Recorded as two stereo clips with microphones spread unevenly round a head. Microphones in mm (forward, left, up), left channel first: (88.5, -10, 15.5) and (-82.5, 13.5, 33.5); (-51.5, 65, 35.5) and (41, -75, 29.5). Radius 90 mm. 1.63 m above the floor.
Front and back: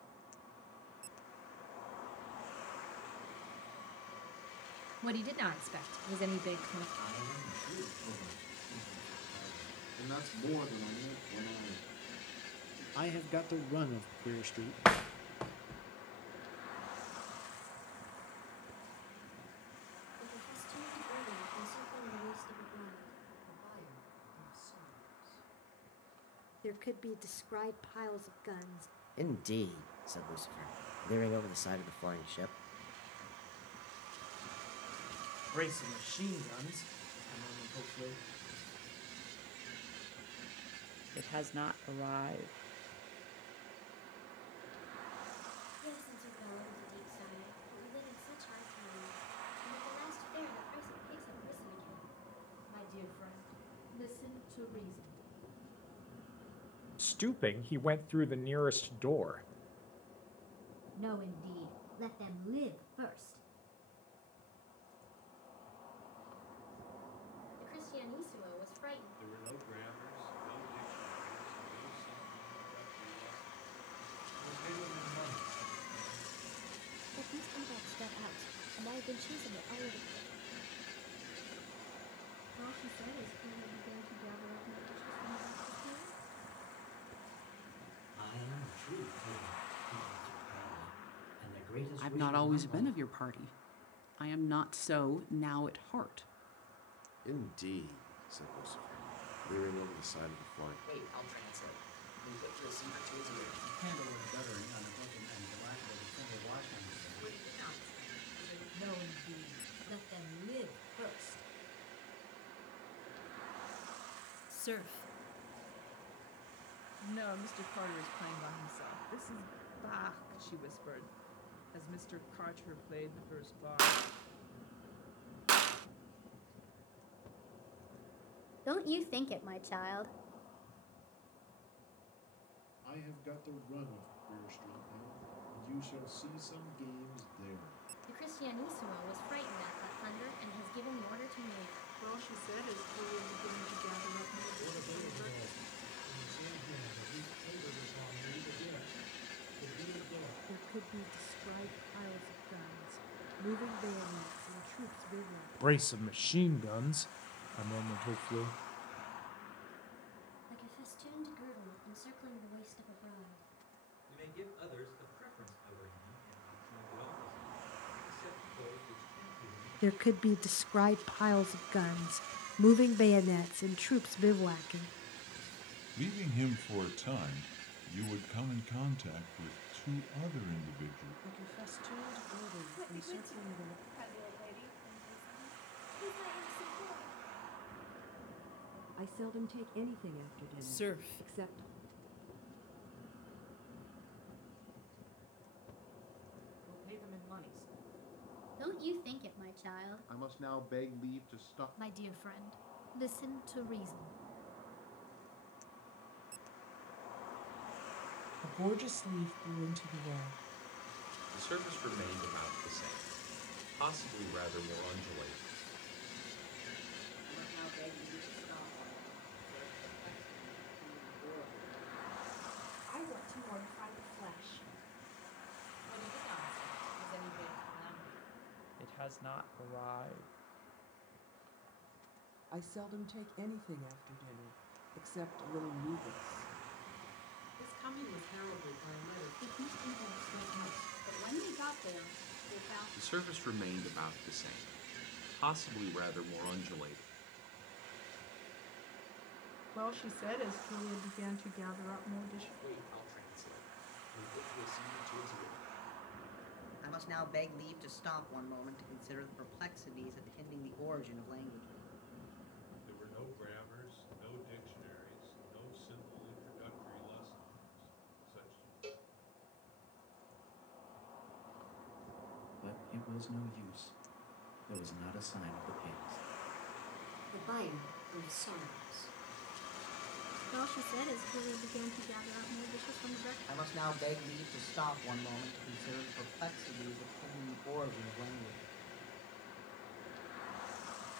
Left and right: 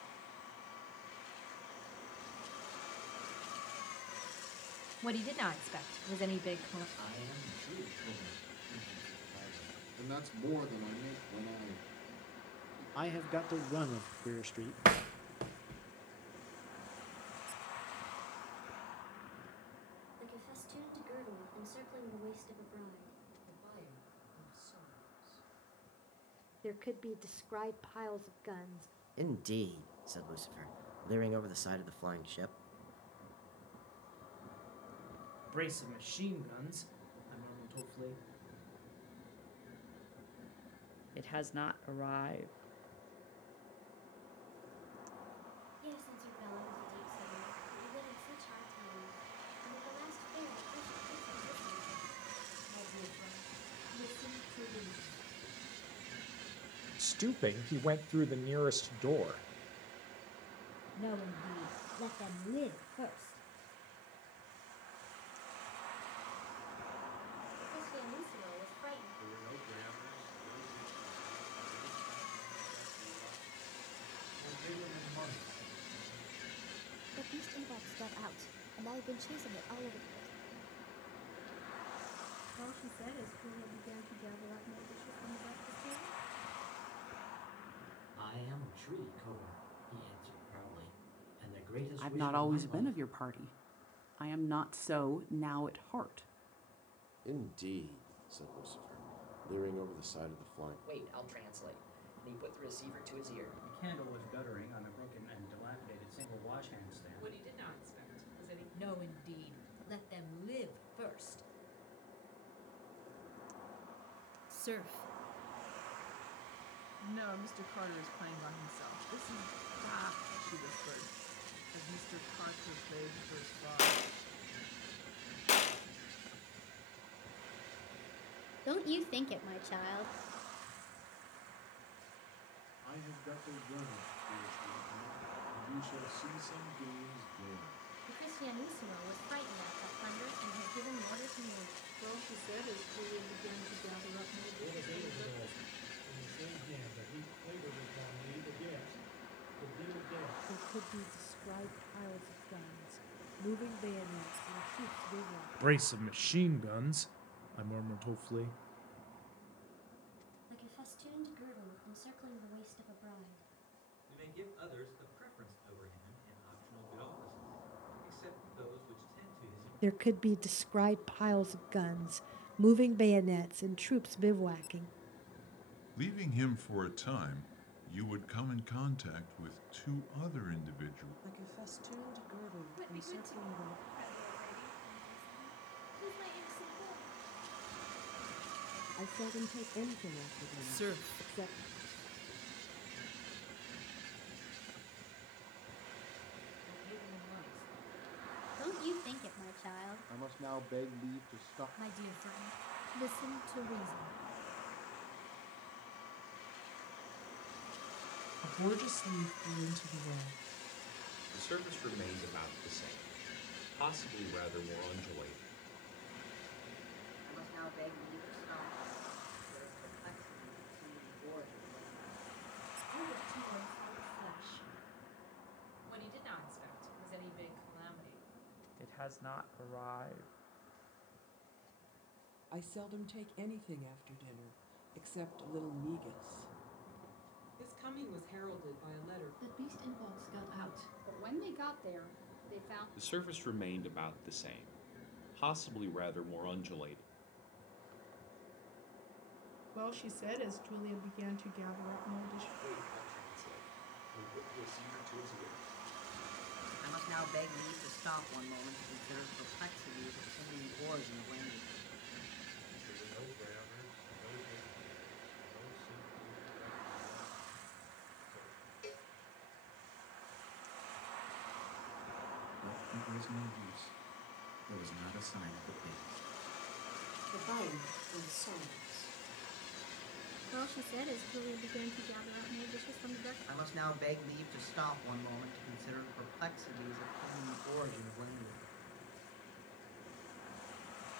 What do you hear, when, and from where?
5.0 s a woman speaking: 155° right, 1.3 m
7.0 s a man speaking: 25° right, 3 m
10.0 s a man speaking: 20° right, 2.5 m
12.9 s a man speaking: 35° left, 0.6 m
14.8 s a door slam: 95° right, 1.4 m
20.2 s a woman speaking: 25° right, 4.5 m
23.5 s a woman speaking: 25° right, 6.5 m
26.6 s a woman speaking: 30° left, 0.9 m
29.2 s a man speaking: 40° right, 0.9 m
35.5 s a man speaking: 95° right, 3 m
41.1 s a woman speaking: 150° left, 0.6 m
45.8 s a woman speaking: 45° right, 7.5 m
52.7 s a woman speaking: 50° right, 5.5 m
57.0 s a man speaking: 85° right, 0.5 m
61.0 s a woman speaking: straight behind, 1.4 m
67.6 s a woman speaking: 45° right, 8 m
69.2 s a man speaking: 45° right, 4 m
74.4 s a man speaking: 40° right, 6.5 m
77.2 s a woman speaking: 130° right, 0.8 m
82.6 s a woman speaking: 160° right, 2.5 m
88.2 s a man speaking: 40° right, 6 m
92.0 s a woman speaking: 20° left, 0.7 m
97.2 s a man speaking: 5° left, 1.0 m
100.9 s a man speaking: 10° right, 2.5 m
103.7 s a man speaking: 155° left, 2.5 m
107.2 s a woman speaking: 20° right, 6.5 m
108.7 s a woman speaking: 155° left, 2.5 m
114.5 s a woman speaking: 20° right, 1.1 m
117.0 s a woman speaking: 45° right, 0.9 m
123.8 s a gunshot: 175° left, 0.6 m
128.7 s a woman speaking: 70° left, 0.8 m
132.8 s a man speaking: 45° right, 3.5 m
138.1 s a woman speaking: 35° right, 2.5 m
142.0 s a woman speaking: 15° right, 1.9 m
144.6 s a man speaking: 10° right, 6 m
150.5 s a woman speaking: 165° left, 0.7 m
155.6 s a man speaking: 70° right, 0.6 m
160.5 s a woman speaking: 40° right, 8 m
164.1 s a man speaking: 55° right, 7.5 m
169.8 s a woman speaking: 10° right, 0.5 m
176.0 s a man speaking: 120° left, 1.1 m
181.2 s a woman speaking: 130° right, 1.4 m
182.7 s a woman speaking: 90° right, 4.5 m
189.0 s a woman speaking: 175° right, 0.7 m
190.6 s a woman speaking: 50° right, 1.1 m
196.7 s a man speaking: 115° right, 3 m
198.6 s a woman speaking: 155° right, 1.8 m
200.1 s a man speaking: 10° left, 0.8 m
201.8 s a woman speaking: 25° right, 1.0 m
208.4 s a woman speaking: 115° left, 1.1 m
211.3 s a man speaking: 160° left, 2 m
217.2 s a man speaking: 55° right, 5.5 m
222.9 s a woman speaking: 90° right, 4.5 m
225.9 s a woman speaking: 75° right, 5.5 m
228.8 s a woman speaking: 50° left, 1.0 m
232.5 s a woman speaking: 120° right, 1.2 m
237.6 s a woman speaking: 25° right, 4 m
239.4 s a woman speaking: 50° right, 3.5 m
241.1 s a woman speaking: 25° right, 3 m
243.0 s a man speaking: 175° left, 1.3 m
249.8 s a woman speaking: 105° right, 1.7 m
252.6 s a man speaking: 25° right, 4 m
256.8 s a man speaking: 45° right, 1.8 m
262.9 s a man speaking: 30° right, 6.5 m
268.8 s a cowbell: 130° left, 1.1 m
272.6 s a man speaking: 60° right, 3 m
277.3 s a woman speaking: 170° left, 3 m
280.5 s a woman speaking: 25° right, 1.6 m
283.5 s a man speaking: 75° right, 2.5 m